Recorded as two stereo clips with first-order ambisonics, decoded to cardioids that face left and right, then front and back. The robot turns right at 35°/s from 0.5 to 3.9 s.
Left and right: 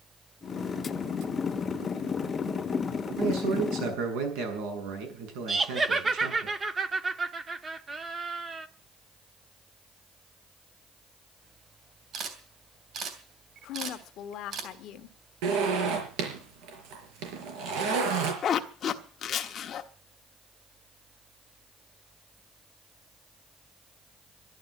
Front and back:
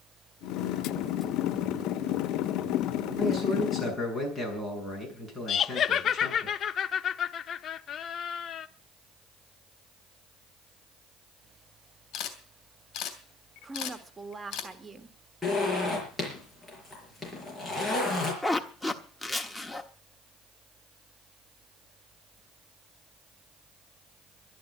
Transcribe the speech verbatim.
My sorting sucker went down all right until I attempted to chop it. Grown-ups will laugh at you.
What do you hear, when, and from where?
3.2 s a man speaking: 115° right, 6.5 m; by 6.5 s 90° right, 6.5 m
5.5 s laughter: 30° right, 0.8 m
12.1 s a camera shutter: 40° right, 3 m
13.6 s a woman speaking: 110° left, 1.4 m
15.4 s a zipper: 90° right, 5 m
18.4 s a zipper: 85° left, 1.1 m